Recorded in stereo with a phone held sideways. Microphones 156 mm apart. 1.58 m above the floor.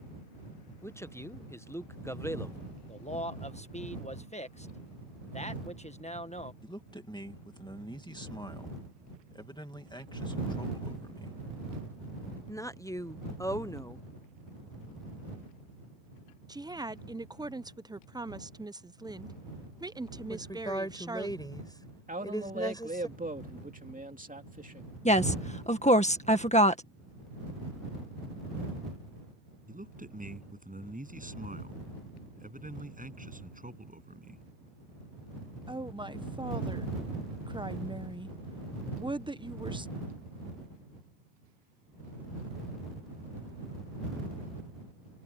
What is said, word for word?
Which of you is Luke Gavrilov? The law of speed was fixed. That which is now known. He looked at me with an uneasy smile, evidently anxious and troubled over me. Not you. Oh, no. She had, in accordance with her promise to Missus Lind, written to Miss Barry of Charlotte. Ladies, out on the lake lay a boat in which a man sat fishing. Yes, of course, I forgot. He looked at me with an uneasy smile, evidently anxious and troubled over me. Oh, my father, cried Mary. Would that you were... St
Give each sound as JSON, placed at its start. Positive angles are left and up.
{"t": 0.8, "sound": "a man speaking", "side_deg": 15}
{"t": 2.9, "sound": "a man speaking", "side_deg": 45}
{"t": 6.6, "sound": "a man speaking", "side_deg": 30}
{"t": 12.5, "sound": "a woman speaking", "side_deg": 20}
{"t": 16.5, "sound": "a woman speaking", "side_deg": -25}
{"t": 20.3, "sound": "a woman speaking", "side_deg": 25}
{"t": 22.1, "sound": "a man speaking", "side_deg": -60}
{"t": 25.1, "sound": "a woman speaking", "side_deg": 50}
{"t": 29.7, "sound": "a man speaking", "side_deg": -60}
{"t": 35.7, "sound": "a woman speaking", "side_deg": -30}